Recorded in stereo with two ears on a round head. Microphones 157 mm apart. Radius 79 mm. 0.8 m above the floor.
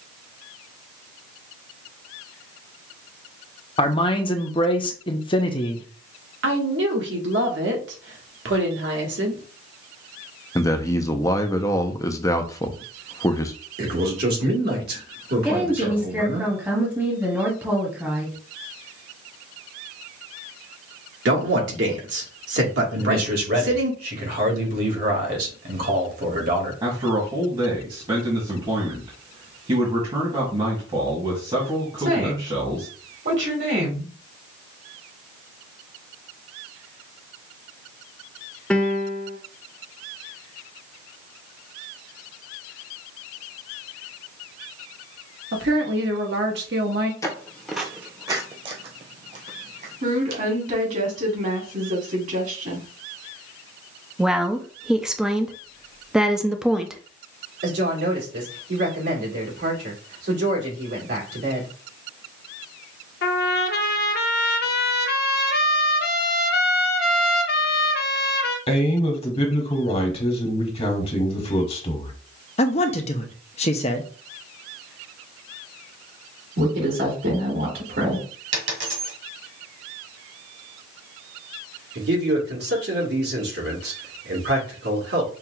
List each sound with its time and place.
3.8 s a man speaking: 30° left (ahead or behind), 0.7 m
6.4 s a woman speaking: 75° right (ahead or behind), 1.5 m
10.6 s a man speaking: 20° left (ahead or behind), 0.6 m
13.8 s a man speaking: 60° right (ahead or behind), 1.8 m
15.4 s a woman speaking: 10° right (ahead or behind), 1.1 m
21.2 s a man speaking: 75° right (ahead or behind), 1.6 m
22.9 s a man speaking: 60° right (ahead or behind), 1.6 m
26.8 s a man speaking: 30° right (ahead or behind), 1.6 m
32.0 s a woman speaking: 75° right (ahead or behind), 3 m
38.7 s a piano: 5° left (ahead or behind), 0.6 m
45.5 s a woman speaking: 65° right (ahead or behind), 1.2 m
47.2 s footsteps: 20° left (ahead or behind), 0.9 m; by 50.4 s 50° right (ahead or behind), 2 m
50.0 s a woman speaking: 45° right (ahead or behind), 1.7 m
54.2 s a woman speaking: 5° right (ahead or behind), 0.5 m
57.6 s a woman speaking: 70° right (ahead or behind), 2.5 m
63.2 s a trumpet: 60° left (ahead or behind), 0.6 m
68.7 s a man speaking: 35° left (ahead or behind), 1.5 m
72.6 s a man speaking: 35° left (ahead or behind), 0.6 m
76.6 s a woman speaking: 65° right (ahead or behind), 2.5 m
78.5 s a dropped coin: 80° right, 1.9 m
82.0 s a man speaking: 60° right (ahead or behind), 1.7 m